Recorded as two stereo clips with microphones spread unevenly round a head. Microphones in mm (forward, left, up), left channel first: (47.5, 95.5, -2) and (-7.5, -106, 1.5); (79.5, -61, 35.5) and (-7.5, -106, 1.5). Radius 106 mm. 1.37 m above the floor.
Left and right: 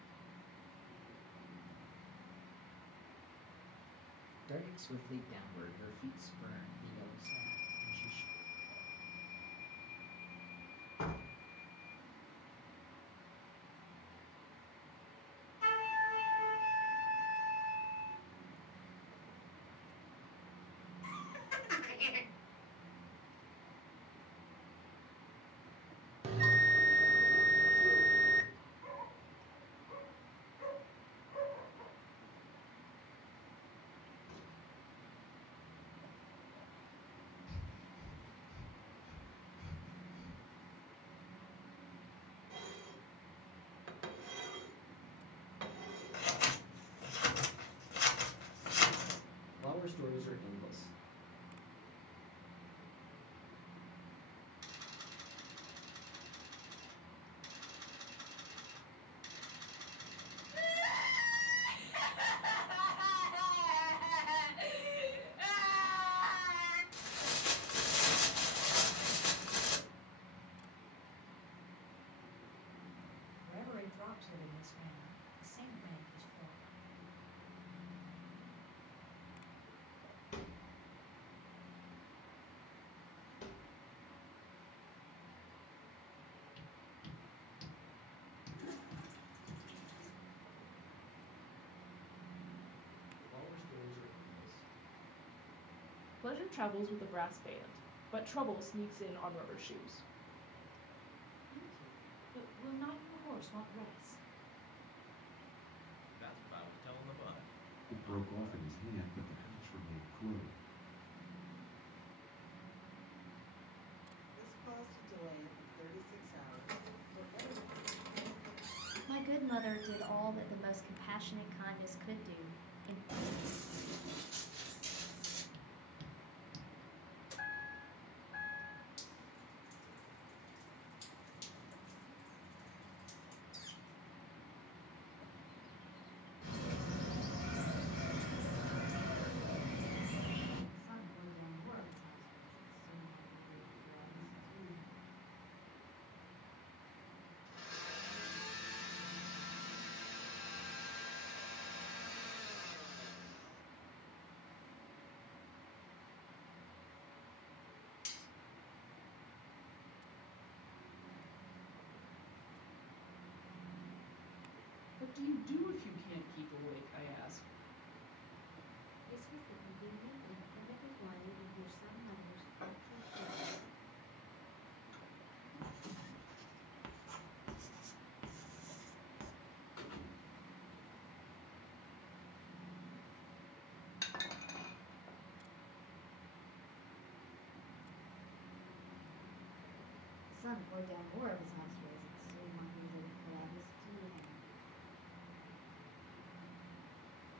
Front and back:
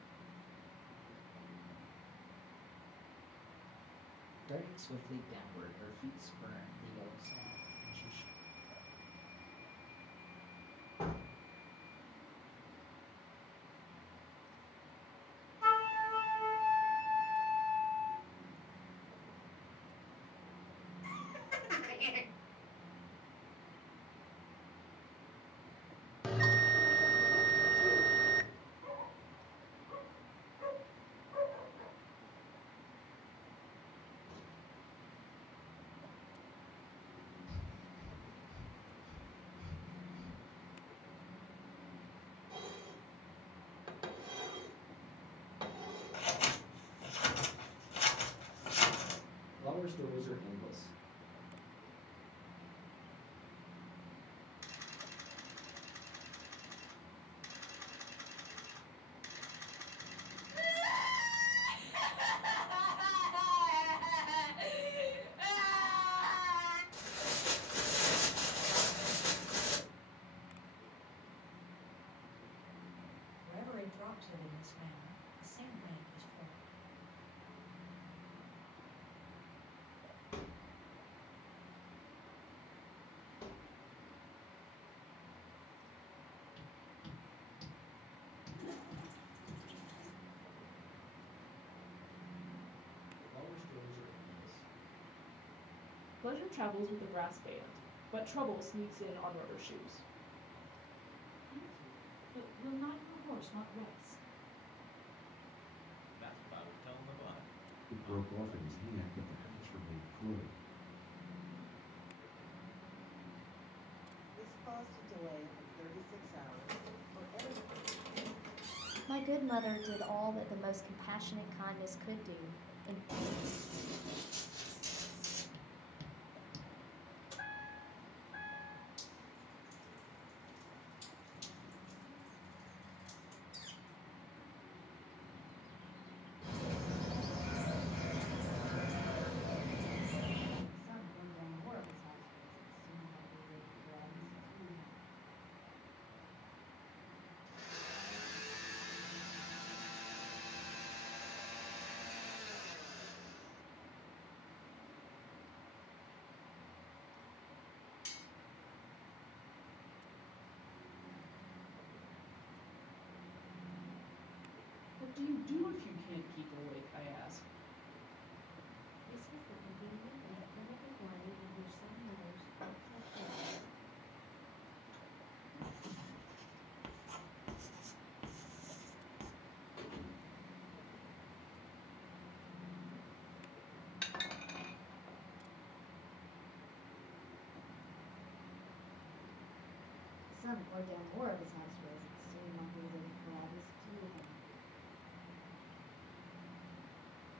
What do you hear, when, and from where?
4.5 s a man speaking: 155° right, 0.6 m; by 8.2 s 105° left, 2 m
7.2 s a bell: 175° right, 0.9 m
11.0 s a door slam: 75° left, 0.7 m
15.6 s a flute: 130° left, 0.7 m
21.0 s laughter: 105° left, 1.3 m
26.2 s a bell: 50° right, 0.6 m
28.8 s a dog barking: 115° left, 2.5 m
34.3 s a crack: 85° left, 1.0 m
37.5 s breathing: 135° left, 1.8 m
42.5 s dishes clattering: 105° right, 0.7 m
46.1 s scissors: 30° left, 0.7 m
49.6 s a man speaking: 95° left, 0.8 m
54.6 s a camera shutter: 80° right, 1.1 m
60.5 s crying: 145° left, 1.4 m
66.9 s tearing paper: 85° left, 1.1 m
73.5 s a man speaking: 170° right, 1.1 m
80.3 s a thud: 40° left, 0.8 m
86.6 s tapping: 90° left, 1.1 m
88.5 s a toilet flushing: 80° left, 1.7 m
93.3 s a man speaking: 120° left, 1.8 m
96.2 s a woman speaking: 160° left, 0.6 m
101.5 s a woman speaking: 150° left, 1.3 m
106.2 s a man speaking: 35° left, 0.7 m
107.9 s a man speaking: 140° left, 1.7 m
114.3 s a woman speaking: 115° left, 1.8 m
116.5 s a squeak: 150° right, 0.6 m
119.1 s a woman speaking: 130° right, 0.6 m
123.1 s running footsteps: 160° right, 1.7 m; by 125.4 s 75° right, 1.4 m
125.5 s tapping: 90° right, 0.7 m
127.3 s a chime: 120° left, 1.4 m
129.0 s dripping: 120° left, 2 m
133.5 s a bird: 5° left, 0.9 m
136.4 s a bird: 125° left, 2 m
140.7 s a woman speaking: 115° left, 2 m
147.4 s a blender: 100° left, 2.5 m
158.1 s cutlery clinking: 45° left, 0.6 m
165.0 s a woman speaking: 120° left, 1.2 m
169.1 s a woman speaking: 60° left, 0.7 m
172.6 s a drawer: 90° left, 1.4 m
175.6 s writing: 150° right, 0.5 m
179.8 s a thud: 80° left, 1.1 m
184.0 s dishes clattering: 10° left, 0.5 m
190.3 s a woman speaking: 165° right, 0.7 m